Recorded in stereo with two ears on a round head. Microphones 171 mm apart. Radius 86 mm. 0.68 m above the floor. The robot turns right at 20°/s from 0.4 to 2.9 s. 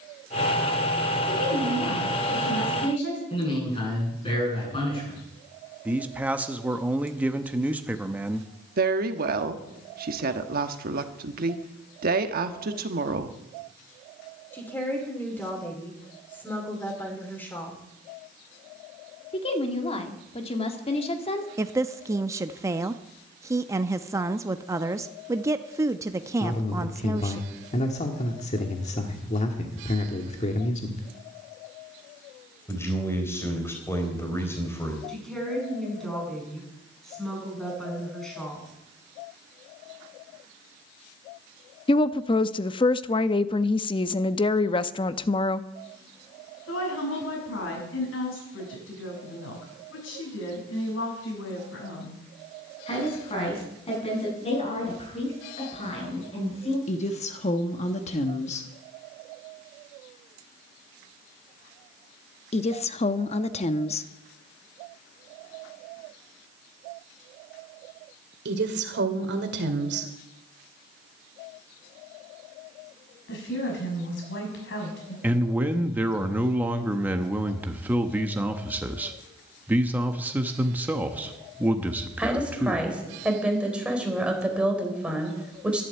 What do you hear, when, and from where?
1.3 s a woman speaking: 75° left, 7.5 m; by 3.2 s 110° left, 7.5 m
3.3 s a man speaking: 30° left (ahead or behind), 8.5 m
5.8 s a man speaking: 10° right (ahead or behind), 0.8 m
8.8 s a woman speaking: 50° right (ahead or behind), 1.2 m
14.5 s a woman speaking: 10° left (ahead or behind), 2.5 m
19.3 s a woman speaking: 35° left (ahead or behind), 1.8 m
21.6 s a woman speaking: 15° right (ahead or behind), 0.6 m
26.4 s a man speaking: 40° left (ahead or behind), 1.4 m
32.7 s a man speaking: 15° left (ahead or behind), 3 m
35.1 s a woman speaking: 5° left (ahead or behind), 7 m
41.9 s a woman speaking: 25° left (ahead or behind), 0.5 m
46.7 s a woman speaking: 80° left, 7 m
52.9 s a woman speaking: 30° left (ahead or behind), 7.5 m
54.4 s a woman speaking: 35° left (ahead or behind), 7.5 m
56.9 s a woman speaking: 35° left (ahead or behind), 1.0 m
62.5 s a woman speaking: 35° left (ahead or behind), 0.7 m
68.5 s a woman speaking: 65° right (ahead or behind), 2 m
73.3 s a woman speaking: 65° left (ahead or behind), 6.5 m
75.2 s a man speaking: 10° right (ahead or behind), 1.0 m
82.2 s a woman speaking: 5° right (ahead or behind), 3.5 m